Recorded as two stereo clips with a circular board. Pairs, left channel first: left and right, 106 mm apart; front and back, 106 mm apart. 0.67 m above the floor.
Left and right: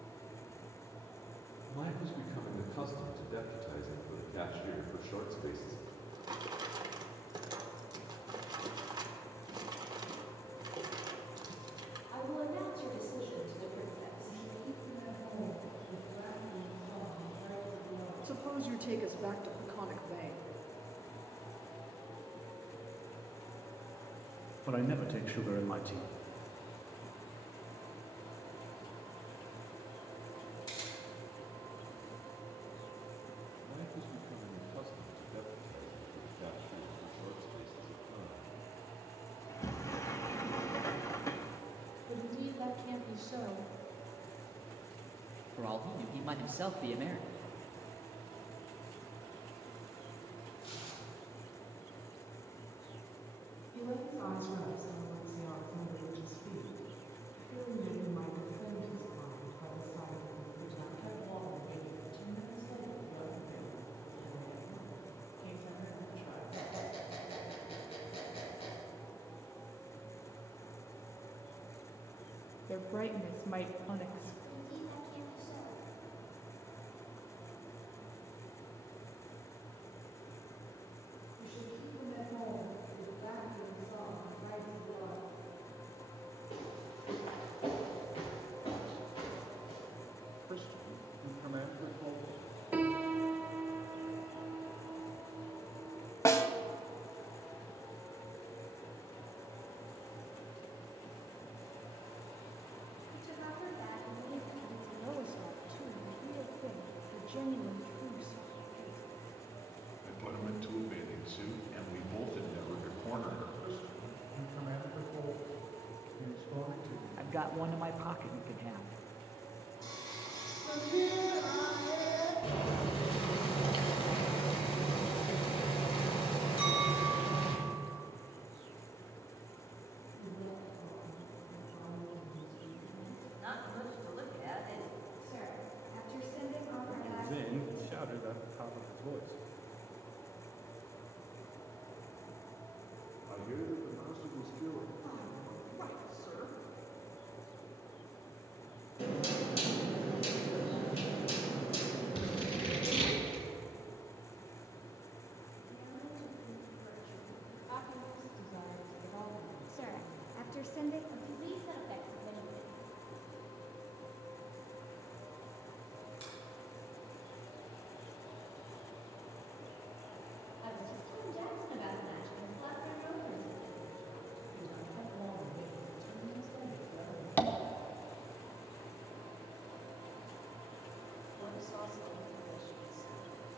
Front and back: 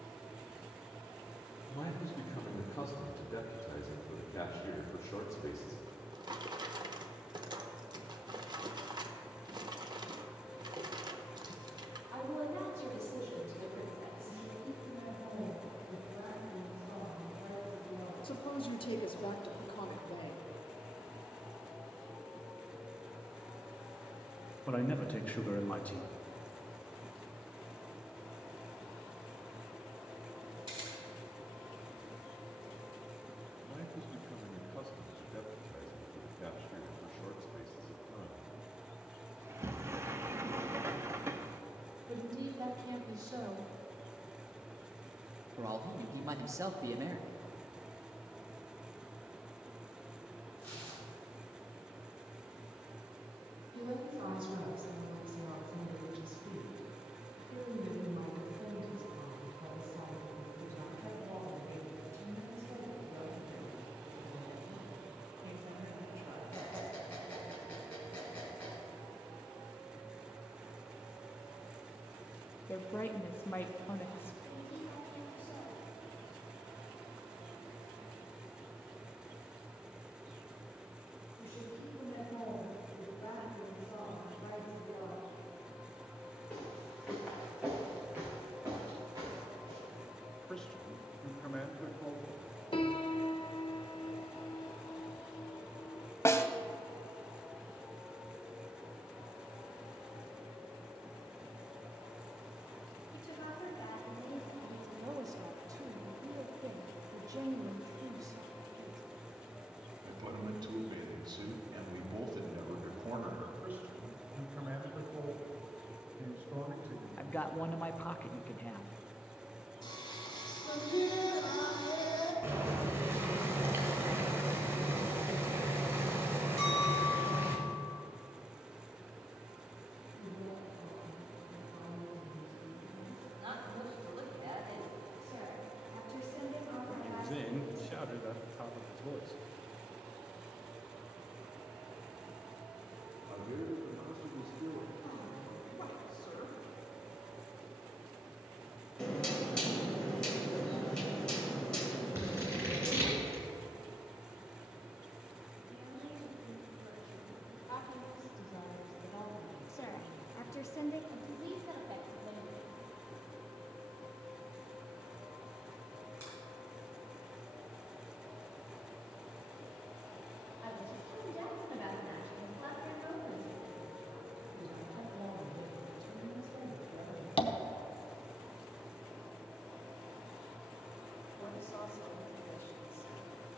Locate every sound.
1.7 s a man speaking: 60° left, 1.3 m
5.9 s a drawer: 135° right, 0.7 m
12.1 s a woman speaking: 120° left, 4.5 m
14.2 s a woman speaking: 110° left, 4.5 m
18.2 s a woman speaking: 15° right, 1.1 m
24.7 s a man speaking: 55° left, 0.8 m
30.7 s a camera shutter: 140° left, 3.5 m
33.6 s a man speaking: 90° right, 0.8 m
39.4 s a sliding door: 130° left, 0.5 m
42.1 s a woman speaking: 135° right, 1.8 m
45.6 s a man speaking: 150° right, 0.8 m
50.6 s tearing paper: 75° left, 4 m
53.7 s a woman speaking: 160° left, 3 m
60.6 s a woman speaking: 120° left, 4 m
66.5 s a squeak: 75° left, 3 m
72.7 s a woman speaking: 45° left, 0.6 m
74.4 s a woman speaking: 70° left, 3.5 m
81.4 s a woman speaking: 65° left, 3 m
86.5 s footsteps: 80° left, 4 m; by 89.8 s 130° left, 6 m
90.5 s a man speaking: 80° right, 1.0 m
92.7 s a piano: 20° right, 0.5 m
96.2 s a snare drum: 45° left, 0.6 m
103.1 s a woman speaking: 50° left, 2 m
104.6 s a woman speaking: 160° right, 1.1 m
110.0 s a man speaking: 160° left, 1.5 m
113.6 s a man speaking: 115° right, 1.7 m
117.2 s a man speaking: 55° right, 0.6 m
119.8 s singing: 40° left, 1.5 m
122.4 s boiling: 115° left, 1.4 m
126.6 s a clink: 125° left, 4.5 m
130.2 s a woman speaking: 110° left, 5 m
133.4 s a woman speaking: 160° right, 2.5 m
135.2 s a woman speaking: 125° left, 3.5 m
136.9 s a man speaking: 80° right, 0.7 m
143.3 s a man speaking: straight behind, 1.0 m
145.0 s a woman speaking: 35° left, 1.9 m
149.0 s knocking: 80° left, 2.5 m
152.2 s scissors: 115° left, 3 m
155.7 s a woman speaking: 135° left, 3.5 m
157.7 s a woman speaking: 50° left, 2 m
159.7 s a woman speaking: 45° left, 0.6 m
161.1 s a woman speaking: 125° right, 1.3 m
166.2 s a finger snap: 115° left, 4.5 m
170.6 s a woman speaking: 105° left, 3.5 m
174.6 s a woman speaking: 145° right, 2.5 m
177.4 s tapping: 20° left, 0.7 m
181.4 s a woman speaking: 60° left, 1.5 m